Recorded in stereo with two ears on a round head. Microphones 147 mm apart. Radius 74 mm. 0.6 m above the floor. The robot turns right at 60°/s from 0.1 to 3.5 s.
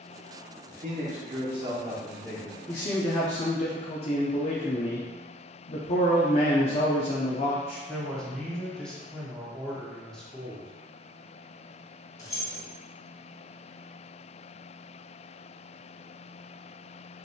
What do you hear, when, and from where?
0.7 s a man speaking: 90° right, 1.2 m; by 2.6 s 20° left, 1.2 m
2.7 s a man speaking: 25° left, 0.7 m; by 7.8 s 75° left, 0.7 m
7.9 s a man speaking: 5° left (ahead or behind), 1.2 m
12.2 s keys jangling: 20° left (ahead or behind), 1.1 m